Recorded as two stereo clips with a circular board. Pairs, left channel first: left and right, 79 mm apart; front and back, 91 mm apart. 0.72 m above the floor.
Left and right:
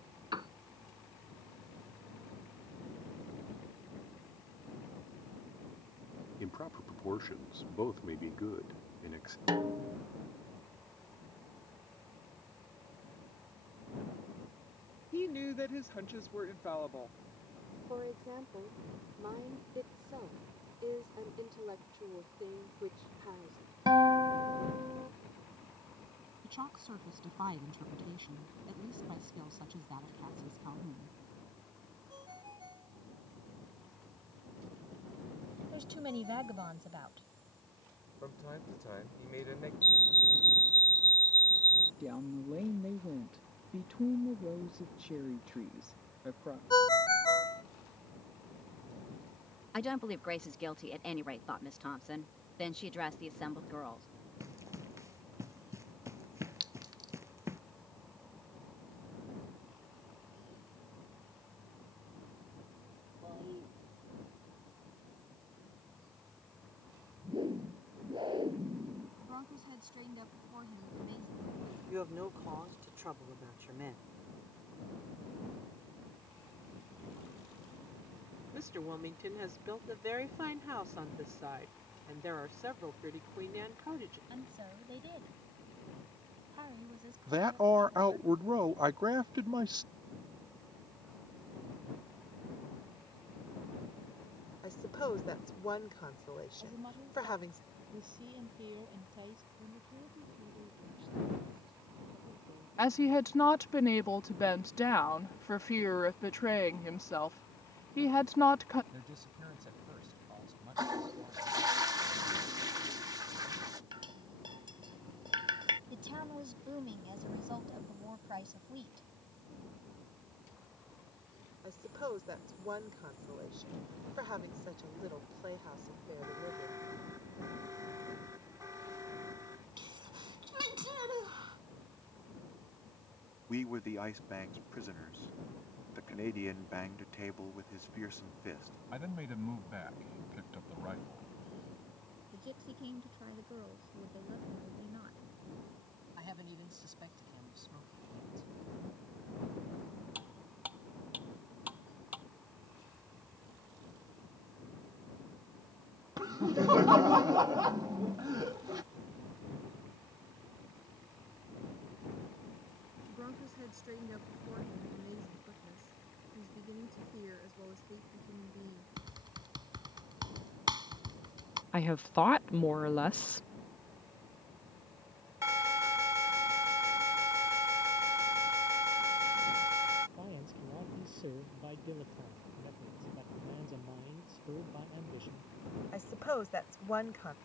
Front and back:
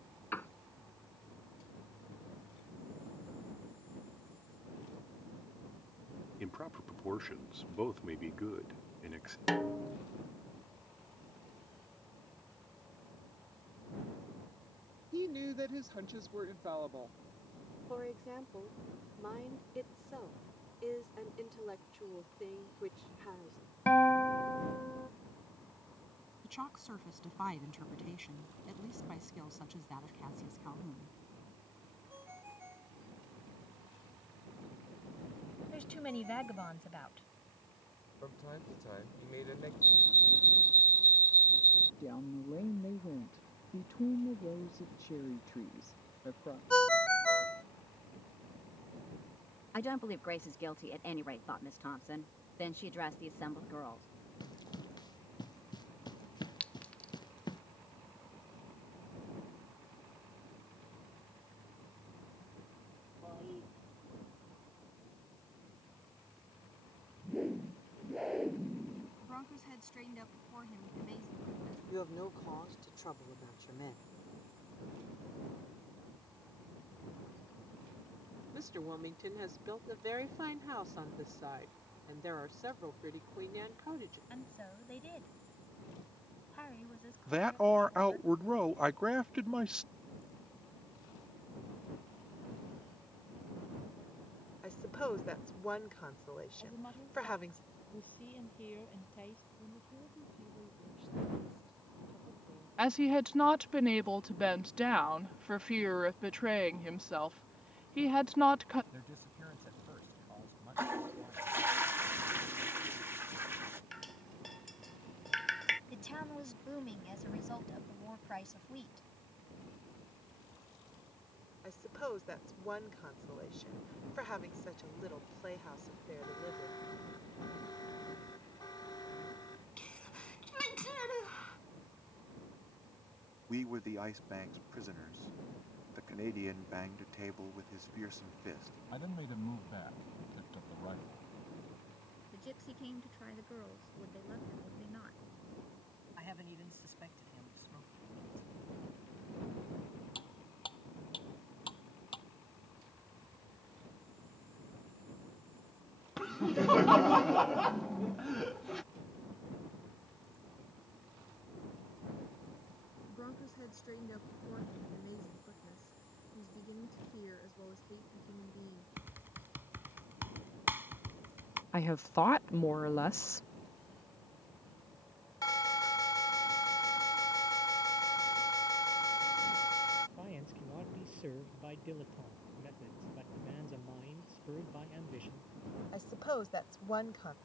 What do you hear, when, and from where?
0.3 s a piano: 70° right
6.4 s a man speaking: 95° left
9.5 s a snare drum: 90° right
15.1 s a woman speaking: 145° left
17.9 s a woman speaking: 90° right
23.9 s a guitar: 70° right
26.4 s a woman speaking: 95° right
32.1 s a ringtone: 115° right
35.7 s a woman speaking: 75° right
38.2 s a man speaking: 45° left
39.8 s a fire alarm: 40° left
42.0 s a woman speaking: 20° right
46.7 s a ringtone: 75° left
49.7 s a woman speaking: 15° left
54.4 s running footsteps: 40° right; by 57.6 s 35° right
56.6 s a clink: 75° right
63.2 s a toilet flushing: 100° right
67.2 s a whoosh: 95° right
69.2 s a woman speaking: 80° right
71.9 s a man speaking: 30° right
78.5 s a woman speaking: 135° right
84.3 s a woman speaking: 75° right
87.3 s a man speaking: 100° right
94.6 s a woman speaking: 80° left
96.6 s a woman speaking: 75° right
99.6 s a woman speaking: 95° right
102.8 s a woman speaking: 105° left
108.9 s a man speaking: 115° right
110.8 s a toilet flushing: 120° right
113.9 s dripping: 90° right
115.9 s a woman speaking: 85° right
121.6 s a woman speaking: 85° right
126.2 s a buzzer: 40° right
129.8 s a sneeze: 75° right
133.5 s a man speaking: 140° left
138.9 s a man speaking: 20° right
142.3 s a woman speaking: 90° right
146.2 s a man speaking: 115° right
150.2 s cutlery clinking: 20° right
156.2 s laughter: 85° right
163.1 s a woman speaking: 45° right
169.0 s typing on a keyboard: 115° right
171.7 s a woman speaking: 35° left
175.4 s an alarm: 40° right
180.2 s a man speaking: 105° right
185.9 s a woman speaking: 30° left